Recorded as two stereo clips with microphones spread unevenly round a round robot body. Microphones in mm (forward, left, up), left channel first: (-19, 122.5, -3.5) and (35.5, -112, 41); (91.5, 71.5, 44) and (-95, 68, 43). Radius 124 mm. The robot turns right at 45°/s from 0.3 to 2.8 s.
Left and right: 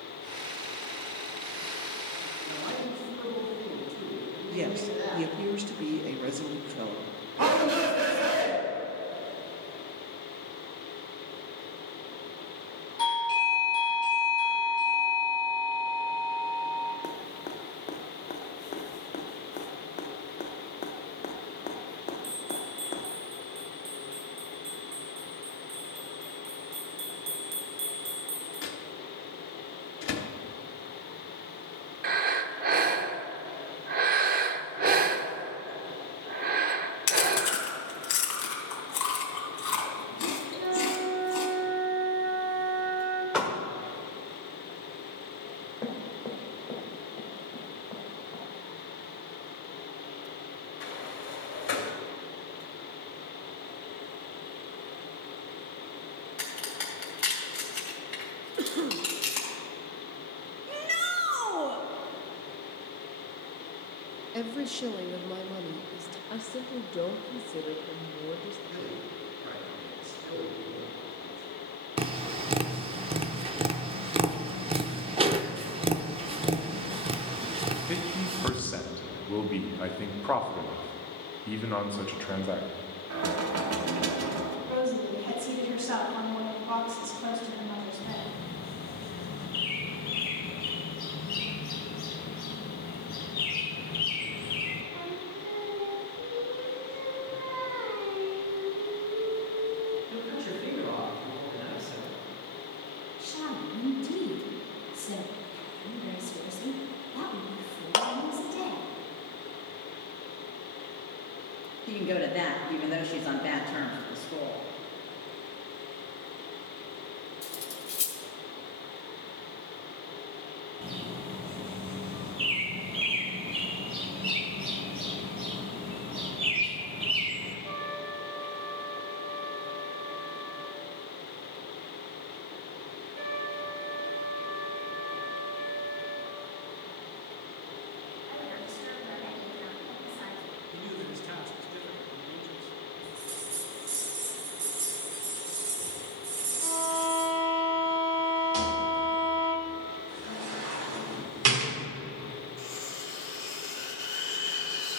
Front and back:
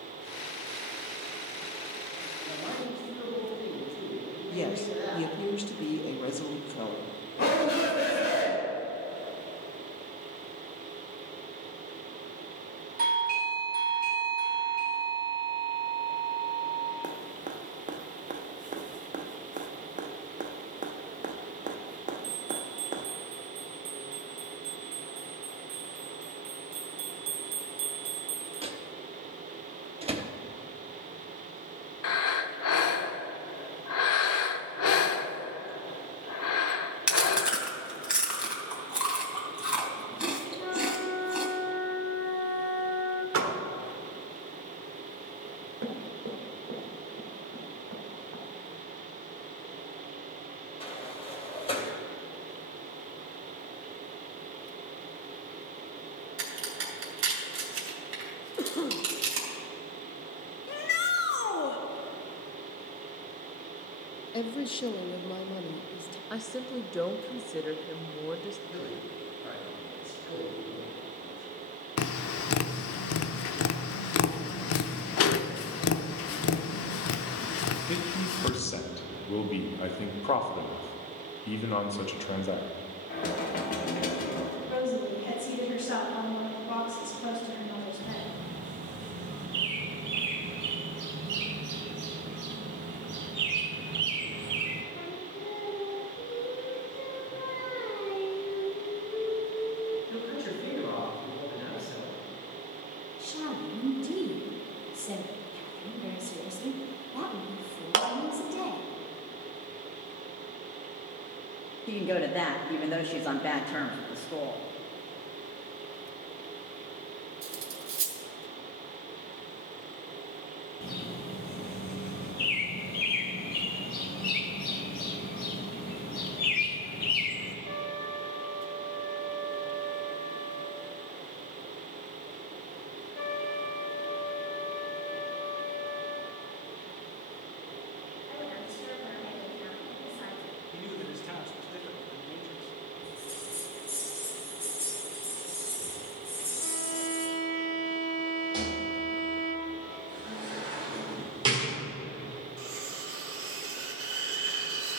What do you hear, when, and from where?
2.4 s a man speaking: 110° right, 3.5 m; by 5.3 s 90° right, 3.5 m
4.5 s a woman speaking: 30° right, 0.9 m
7.4 s a shout: 45° right, 3 m
13.0 s a doorbell: 160° left, 1.9 m
17.0 s dripping: 145° left, 0.9 m
22.2 s a bell: 145° right, 1.8 m
28.6 s a microwave: 125° left, 1.0 m
32.0 s breathing: 20° right, 0.5 m
37.1 s chewing: 95° left, 2.5 m
40.6 s a flute: 75° right, 1.2 m
43.3 s a door slam: 165° right, 1.2 m
45.5 s knocking: straight behind, 2 m
50.8 s a sliding door: 65° left, 2.5 m
56.4 s a crack: 175° right, 2.5 m
58.6 s a cough: 65° right, 0.5 m
60.7 s a shout: 5° right, 0.8 m
64.3 s a woman speaking: 30° left, 0.7 m
66.3 s a woman speaking: 90° left, 0.5 m
68.7 s a man speaking: 80° right, 4 m
72.0 s tapping: 10° right, 0.5 m
77.9 s a man speaking: 35° left, 1.1 m
83.1 s knocking: 45° right, 1.0 m
84.7 s a woman speaking: 55° right, 4 m
88.0 s a bird: 160° left, 1.2 m
94.9 s singing: 65° right, 1.4 m
100.1 s a man speaking: 25° right, 4.5 m
103.2 s a woman speaking: 110° left, 1.9 m
107.9 s a clap: 160° left, 1.5 m
111.9 s a woman speaking: 80° left, 1.1 m
117.4 s cutlery clinking: 170° left, 1.6 m
120.8 s a bird: 5° right, 1.3 m
127.6 s a trumpet: 25° right, 4 m
133.2 s a trumpet: 55° right, 3 m
138.3 s a woman speaking: 80° right, 3 m
140.7 s a man speaking: 95° right, 1.4 m
143.0 s a bell: 80° right, 4 m
146.6 s a violin: 175° right, 2 m
148.5 s a rattle: 110° right, 1.7 m
152.6 s cutlery clinking: straight behind, 2 m